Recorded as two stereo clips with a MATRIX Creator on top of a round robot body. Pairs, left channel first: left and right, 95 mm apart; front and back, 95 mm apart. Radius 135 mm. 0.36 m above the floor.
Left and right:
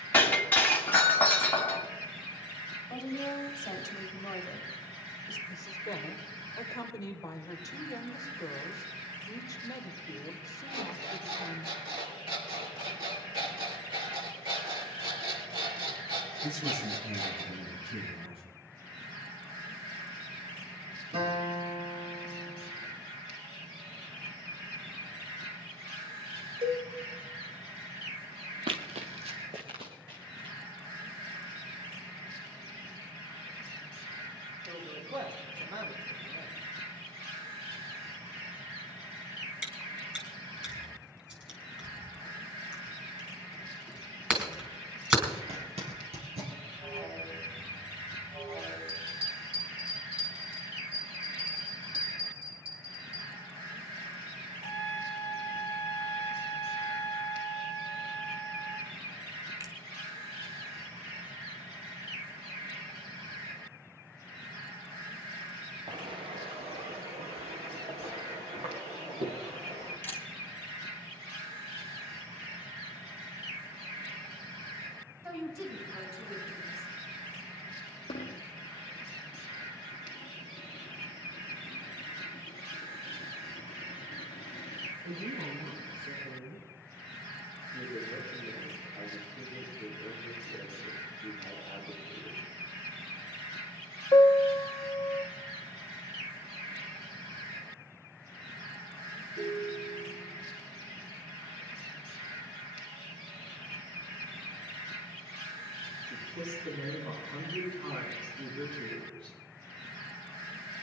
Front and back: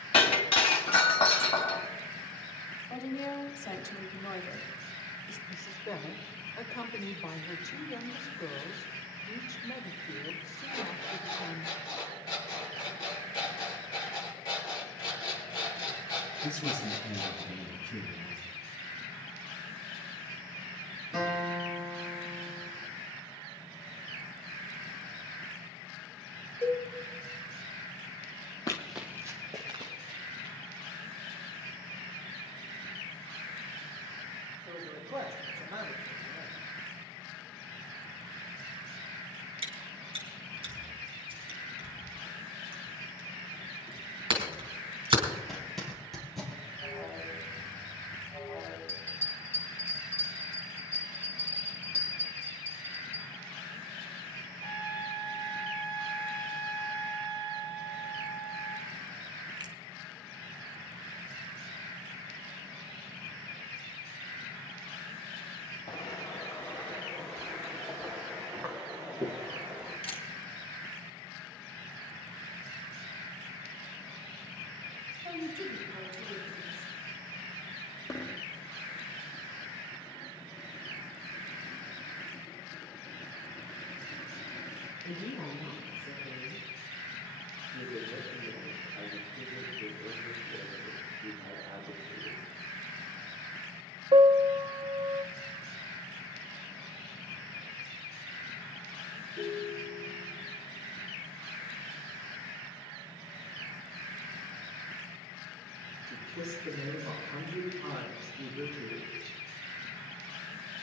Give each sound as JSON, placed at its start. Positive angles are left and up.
{"t": 0.1, "sound": "breaking glass", "azimuth_deg": 15, "distance_m": 2.0}
{"t": 2.9, "sound": "a woman speaking", "azimuth_deg": 40, "distance_m": 2.5}
{"t": 5.5, "sound": "a woman speaking", "azimuth_deg": 45, "distance_m": 2.0}
{"t": 10.7, "sound": "an alarm clock", "azimuth_deg": -55, "distance_m": 6.0}
{"t": 16.4, "sound": "a man speaking", "azimuth_deg": -80, "distance_m": 3.5}
{"t": 21.1, "sound": "a guitar", "azimuth_deg": -95, "distance_m": 7.0}
{"t": 26.6, "sound": "a cowbell", "azimuth_deg": -65, "distance_m": 1.9}
{"t": 28.7, "sound": "running footsteps", "azimuth_deg": -55, "distance_m": 0.6}
{"t": 34.7, "sound": "a man speaking", "azimuth_deg": -130, "distance_m": 3.0}
{"t": 39.6, "sound": "chewing", "azimuth_deg": -165, "distance_m": 3.5}
{"t": 45.3, "sound": "a zipper", "azimuth_deg": -85, "distance_m": 4.0}
{"t": 46.7, "sound": "an alarm", "azimuth_deg": -75, "distance_m": 5.5}
{"t": 48.9, "sound": "a bell", "azimuth_deg": -65, "distance_m": 8.5}
{"t": 54.6, "sound": "a trumpet", "azimuth_deg": -145, "distance_m": 3.0}
{"t": 59.6, "sound": "a finger snap", "azimuth_deg": -140, "distance_m": 1.2}
{"t": 65.9, "sound": "footsteps", "azimuth_deg": -45, "distance_m": 1.3}
{"t": 70.0, "sound": "a camera shutter", "azimuth_deg": 20, "distance_m": 2.0}
{"t": 75.2, "sound": "a woman speaking", "azimuth_deg": -155, "distance_m": 5.0}
{"t": 78.1, "sound": "a dropped coin", "azimuth_deg": 60, "distance_m": 0.8}
{"t": 85.0, "sound": "a woman speaking", "azimuth_deg": -70, "distance_m": 4.5}
{"t": 87.7, "sound": "a man speaking", "azimuth_deg": -120, "distance_m": 5.5}
{"t": 94.1, "sound": "a piano", "azimuth_deg": 145, "distance_m": 0.5}
{"t": 99.4, "sound": "a ringtone", "azimuth_deg": -90, "distance_m": 6.0}
{"t": 106.1, "sound": "a man speaking", "azimuth_deg": -130, "distance_m": 6.5}